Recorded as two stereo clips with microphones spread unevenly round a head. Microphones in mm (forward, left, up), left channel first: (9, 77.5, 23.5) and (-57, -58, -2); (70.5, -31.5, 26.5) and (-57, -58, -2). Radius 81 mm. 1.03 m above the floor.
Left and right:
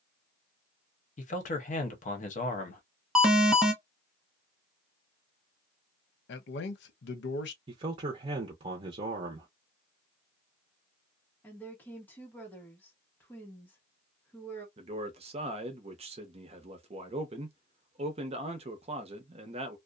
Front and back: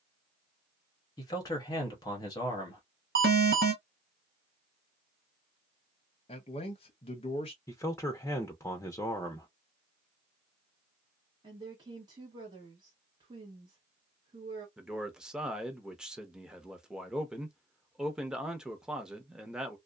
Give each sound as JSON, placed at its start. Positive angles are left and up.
{"t": 1.2, "sound": "a man speaking", "azimuth_deg": 80, "distance_m": 0.9}
{"t": 3.1, "sound": "an alarm", "azimuth_deg": 155, "distance_m": 0.8}
{"t": 6.3, "sound": "a man speaking", "azimuth_deg": 75, "distance_m": 0.7}
{"t": 7.7, "sound": "a man speaking", "azimuth_deg": -65, "distance_m": 0.6}
{"t": 11.4, "sound": "a woman speaking", "azimuth_deg": 150, "distance_m": 1.1}
{"t": 14.8, "sound": "a man speaking", "azimuth_deg": -95, "distance_m": 0.8}